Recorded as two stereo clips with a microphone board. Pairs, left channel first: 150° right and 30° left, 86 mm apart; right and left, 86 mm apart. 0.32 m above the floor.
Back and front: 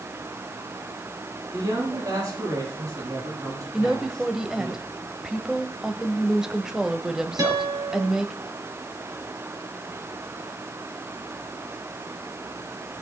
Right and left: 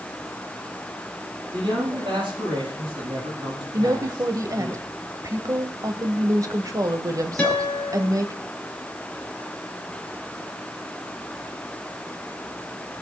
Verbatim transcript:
The young aspirations that never come to You know, pass. before the end, people often lose control over themselves and make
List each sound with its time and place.
1.5 s a man speaking: 65° left, 9 m
3.7 s a woman speaking: 110° left, 1.4 m
7.4 s a guitar: 15° right, 4.5 m